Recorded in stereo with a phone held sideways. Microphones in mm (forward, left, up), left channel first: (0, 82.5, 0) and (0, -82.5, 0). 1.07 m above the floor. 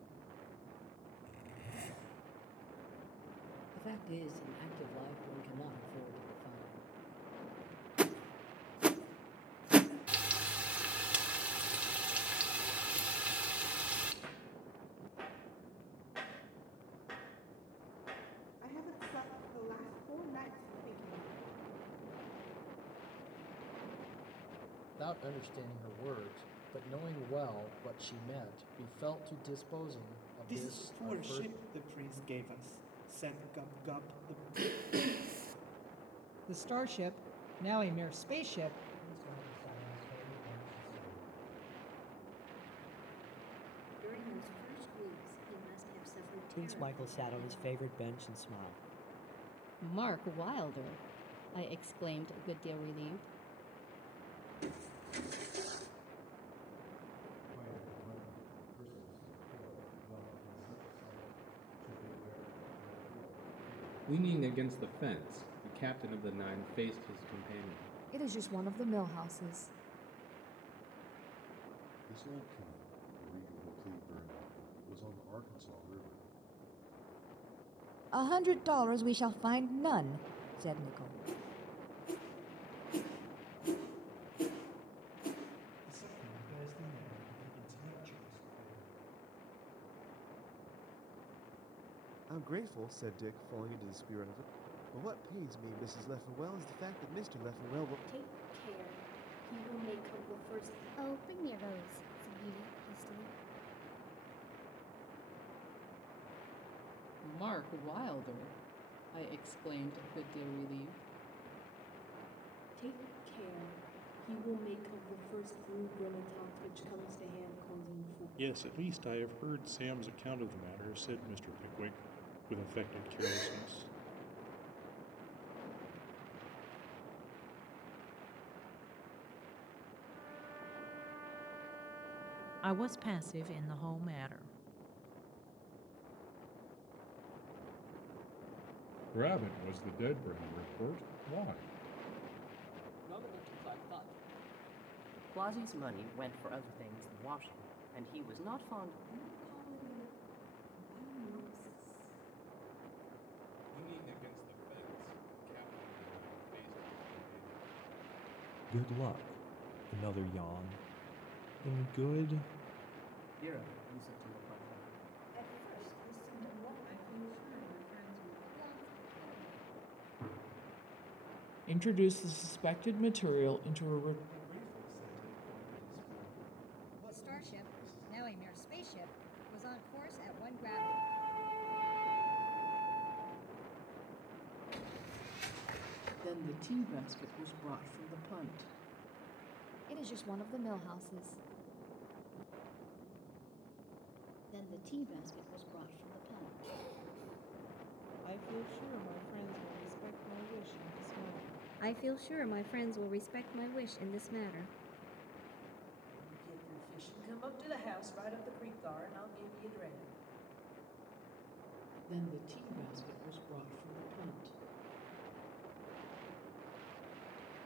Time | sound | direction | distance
1.3 | a zipper | 80° left | 9.5 m
3.8 | a man speaking | 50° left (ahead or behind) | 2.0 m
8.0 | a whoosh | 5° right (ahead or behind) | 0.5 m
10.1 | frying | 10° right (ahead or behind) | 2 m
14.2 | footsteps | 5° right (ahead or behind) | 4 m
18.6 | a woman speaking | 80° left | 3 m
25.0 | a man speaking | 30° left (ahead or behind) | 1.2 m
30.5 | a man speaking | 45° right (ahead or behind) | 3 m
34.5 | throat clearing | 60° right (ahead or behind) | 0.8 m
36.5 | a woman speaking | 40° right (ahead or behind) | 0.7 m
39.0 | a man speaking | 65° left (ahead or behind) | 3.5 m
44.0 | a woman speaking | 75° right (ahead or behind) | 3 m
46.6 | a man speaking | 40° left (ahead or behind) | 0.6 m
49.8 | a woman speaking | 35° left (ahead or behind) | 0.7 m
54.5 | crushing | 85° right | 1.6 m
57.5 | a man speaking | centre (ahead or behind) | 9 m
64.1 | a man speaking | 70° right (ahead or behind) | 1.0 m
68.1 | a woman speaking | 15° right (ahead or behind) | 1.1 m
72.1 | a man speaking | 30° right (ahead or behind) | 1.6 m
78.1 | a woman speaking | 25° right (ahead or behind) | 0.6 m
81.3 | a whoosh | 55° left (ahead or behind) | 8 m
85.9 | a man speaking | 40° right (ahead or behind) | 8 m
92.3 | a man speaking | 25° right (ahead or behind) | 0.5 m
98.1 | a woman speaking | 10° right (ahead or behind) | 3.5 m
101.0 | a woman speaking | 20° left (ahead or behind) | 0.8 m
107.2 | a woman speaking | 35° left (ahead or behind) | 1.4 m
112.8 | a woman speaking | 45° left (ahead or behind) | 2.5 m
118.4 | a man speaking | 50° right (ahead or behind) | 1.0 m
123.2 | a gasp | 75° left (ahead or behind) | 4 m
130.1 | a trumpet | 15° right (ahead or behind) | 5 m
132.6 | a woman speaking | 5° right (ahead or behind) | 0.6 m
139.1 | a man speaking | 75° left (ahead or behind) | 0.8 m
143.1 | a man speaking | 35° right (ahead or behind) | 2.5 m
145.3 | a woman speaking | 10° right (ahead or behind) | 2.0 m
149.1 | a woman speaking | 20° right (ahead or behind) | 9 m
153.7 | a man speaking | 70° right (ahead or behind) | 3.5 m
158.7 | a man speaking | 35° left (ahead or behind) | 0.5 m
163.4 | a man speaking | 15° right (ahead or behind) | 2.5 m
165.3 | a woman speaking | 65° left (ahead or behind) | 4 m
166.8 | a woman speaking | 80° right | 6 m
168.4 | a woman speaking | 55° right (ahead or behind) | 7 m
170.2 | a gunshot | 5° left (ahead or behind) | 8 m
171.7 | a woman speaking | 45° left (ahead or behind) | 0.9 m
174.3 | a man speaking | 30° right (ahead or behind) | 8 m
177.1 | a woman speaking | 75° left (ahead or behind) | 1.3 m
180.7 | a flute | 40° right (ahead or behind) | 1.1 m
184.7 | footsteps | 80° left | 5.5 m
186.2 | a woman speaking | 15° right (ahead or behind) | 2.5 m
189.9 | a woman speaking | 5° left (ahead or behind) | 1.3 m
194.5 | a woman speaking | 45° left (ahead or behind) | 2.5 m
196.6 | a cough | 40° left (ahead or behind) | 4.5 m
198.2 | a woman speaking | 40° left (ahead or behind) | 1.7 m
201.8 | a woman speaking | 70° left (ahead or behind) | 0.6 m
206.2 | a woman speaking | centre (ahead or behind) | 6.5 m
212.1 | a woman speaking | 55° right (ahead or behind) | 3 m